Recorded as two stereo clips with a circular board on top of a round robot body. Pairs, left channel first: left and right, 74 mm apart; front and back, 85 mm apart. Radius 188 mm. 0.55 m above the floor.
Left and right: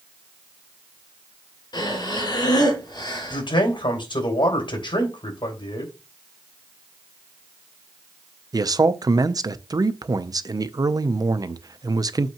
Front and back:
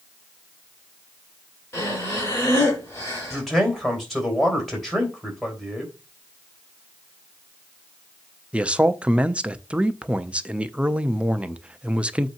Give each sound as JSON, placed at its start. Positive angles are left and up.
{"t": 1.7, "sound": "breathing", "azimuth_deg": 65, "distance_m": 3.5}
{"t": 3.3, "sound": "a man speaking", "azimuth_deg": 85, "distance_m": 3.5}
{"t": 8.5, "sound": "a man speaking", "azimuth_deg": -105, "distance_m": 0.8}